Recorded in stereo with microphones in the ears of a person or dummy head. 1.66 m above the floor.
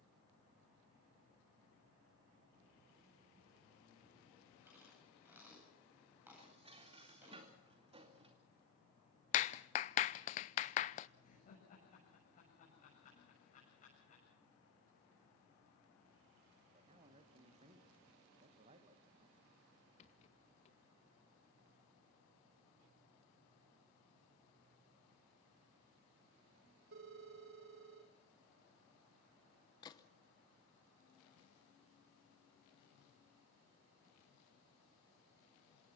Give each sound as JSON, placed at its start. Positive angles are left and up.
{"t": 4.6, "sound": "chewing", "side_deg": -10, "distance_m": 9.5}
{"t": 6.4, "sound": "dishes clattering", "side_deg": -35, "distance_m": 2.5}
{"t": 9.3, "sound": "a clap", "side_deg": 40, "distance_m": 0.7}
{"t": 11.2, "sound": "laughter", "side_deg": 45, "distance_m": 7.0}
{"t": 16.7, "sound": "a man speaking", "side_deg": -35, "distance_m": 1.4}
{"t": 20.0, "sound": "a rattle", "side_deg": 40, "distance_m": 1.4}
{"t": 26.9, "sound": "a phone ringing", "side_deg": -65, "distance_m": 2.5}
{"t": 29.8, "sound": "a gunshot", "side_deg": 25, "distance_m": 0.9}